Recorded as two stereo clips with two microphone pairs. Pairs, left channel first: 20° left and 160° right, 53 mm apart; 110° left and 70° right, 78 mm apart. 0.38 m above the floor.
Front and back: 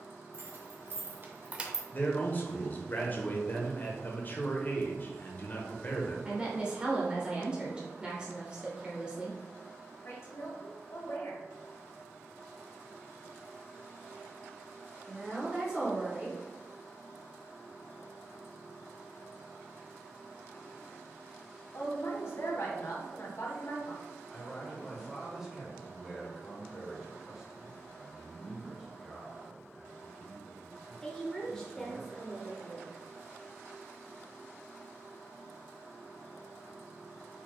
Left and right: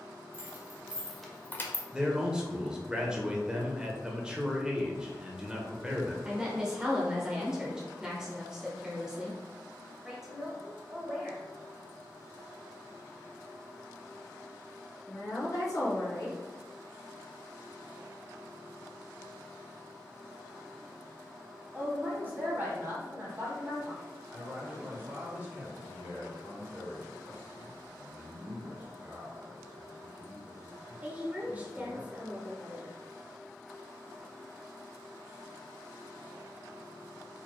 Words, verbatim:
Their own schools graduate them at a mature age and do not prepare them. I met Miss Hallam as I entered, Maximoff said carelessly. Right to Milton? Or where? Well, that's all right. Oh, the money's there right enough, and I thought it might not. I arrived at my father's cabin where, contrary to custom, numerous guards. They emerged thence a little later.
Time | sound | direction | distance
0.3 | keys jangling | 130° right | 1.5 m
1.9 | a man speaking | 10° left | 0.9 m
6.2 | a woman speaking | 140° right | 0.9 m
10.1 | a woman speaking | 15° left | 2 m
15.1 | a woman speaking | 130° left | 1.8 m
21.7 | a woman speaking | 5° right | 1.6 m
24.3 | a man speaking | 95° right | 1.4 m
31.0 | a woman speaking | 45° right | 1.1 m